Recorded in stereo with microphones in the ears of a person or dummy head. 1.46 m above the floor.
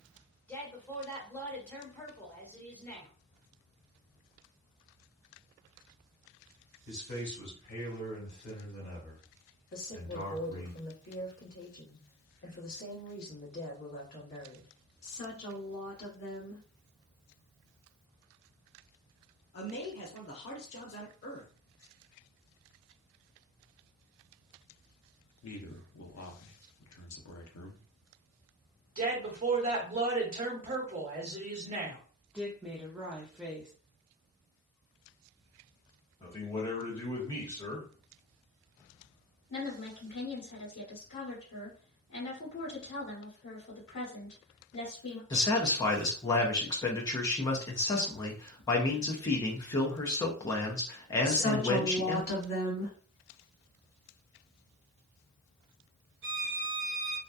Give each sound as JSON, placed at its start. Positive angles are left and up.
{"t": 0.5, "sound": "a woman speaking", "side_deg": 10, "distance_m": 1.0}
{"t": 6.9, "sound": "a man speaking", "side_deg": 55, "distance_m": 1.6}
{"t": 9.7, "sound": "a woman speaking", "side_deg": 55, "distance_m": 1.0}
{"t": 15.0, "sound": "a woman speaking", "side_deg": 80, "distance_m": 0.9}
{"t": 19.5, "sound": "a man speaking", "side_deg": 55, "distance_m": 0.7}
{"t": 25.4, "sound": "a man speaking", "side_deg": 80, "distance_m": 0.7}
{"t": 28.9, "sound": "a woman speaking", "side_deg": -35, "distance_m": 1.1}
{"t": 32.3, "sound": "a woman speaking", "side_deg": -10, "distance_m": 0.5}
{"t": 36.2, "sound": "a man speaking", "side_deg": 20, "distance_m": 1.1}
{"t": 39.5, "sound": "a woman speaking", "side_deg": 55, "distance_m": 1.2}
{"t": 45.3, "sound": "a man speaking", "side_deg": 20, "distance_m": 0.5}
{"t": 51.2, "sound": "a woman speaking", "side_deg": 55, "distance_m": 1.5}
{"t": 56.2, "sound": "a violin", "side_deg": -60, "distance_m": 0.8}